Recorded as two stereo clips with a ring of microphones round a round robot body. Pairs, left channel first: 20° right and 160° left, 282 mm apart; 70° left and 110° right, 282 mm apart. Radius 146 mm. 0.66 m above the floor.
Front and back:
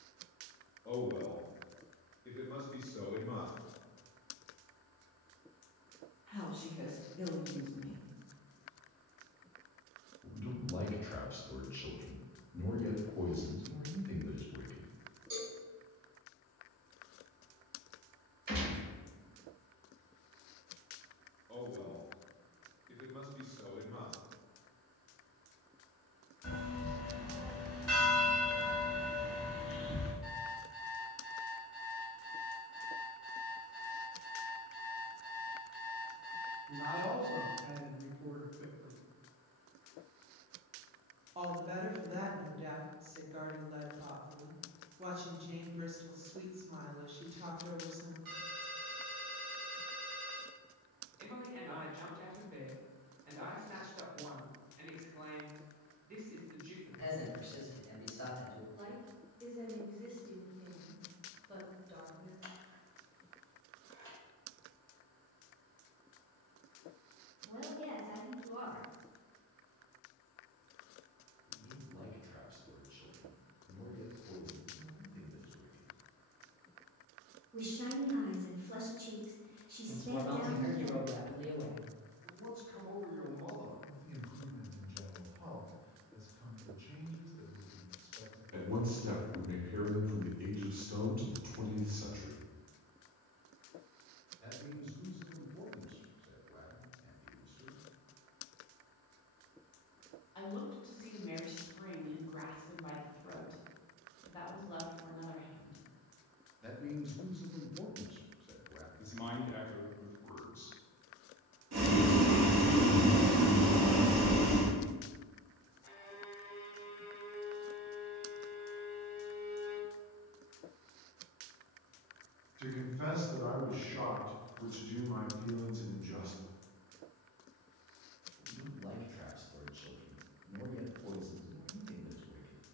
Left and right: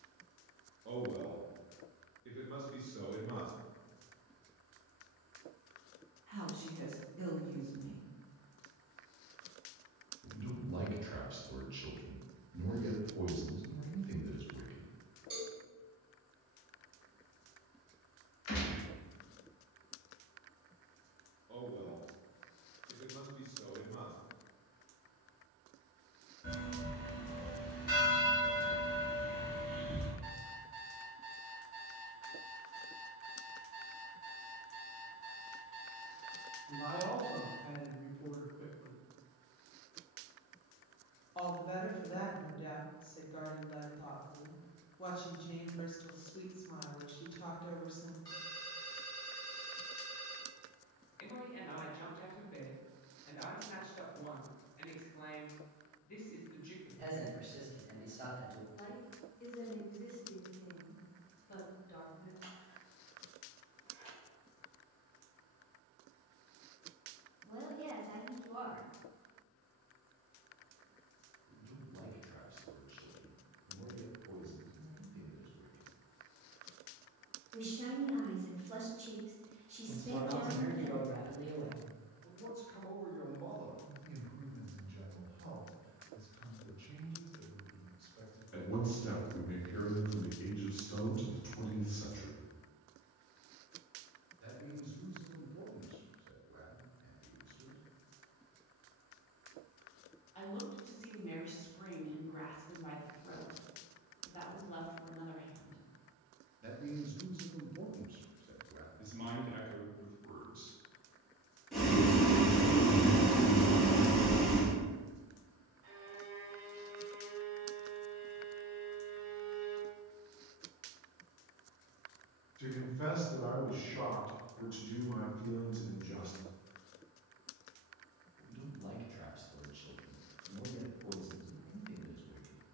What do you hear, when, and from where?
0.8 s a man speaking: 100° right, 0.7 m
6.3 s a woman speaking: 105° right, 1.3 m
10.2 s a man speaking: 100° right, 0.8 m
15.3 s a cowbell: 175° left, 1.6 m
18.5 s a gunshot: 100° left, 0.8 m
21.5 s a man speaking: 110° right, 0.8 m
26.4 s a bell: 65° left, 1.1 m
30.2 s an alarm clock: 115° right, 0.9 m
36.7 s a man speaking: 130° left, 0.9 m
41.4 s a woman speaking: 120° left, 0.6 m
48.2 s a ringtone: 145° left, 1.1 m
51.2 s a woman speaking: 115° left, 1.0 m
56.9 s a man speaking: 175° right, 1.7 m
58.7 s a woman speaking: 95° left, 1.0 m
62.4 s scissors: 170° right, 1.4 m
67.5 s a woman speaking: 165° right, 0.9 m
71.5 s a man speaking: 120° right, 1.4 m
77.5 s a woman speaking: 165° right, 0.9 m
79.9 s a man speaking: 135° right, 0.8 m
82.2 s a man speaking: 145° left, 1.2 m
83.9 s a man speaking: 130° right, 1.0 m
88.5 s a man speaking: 105° left, 1.4 m
94.4 s a man speaking: 155° right, 1.5 m
100.3 s a woman speaking: 35° left, 0.9 m
106.6 s a man speaking: 115° right, 0.5 m
109.0 s a man speaking: 95° right, 0.8 m
111.7 s boiling: 155° left, 0.7 m
115.8 s a violin: 100° right, 0.9 m
122.6 s a man speaking: 145° left, 1.5 m
128.4 s a man speaking: 140° right, 1.1 m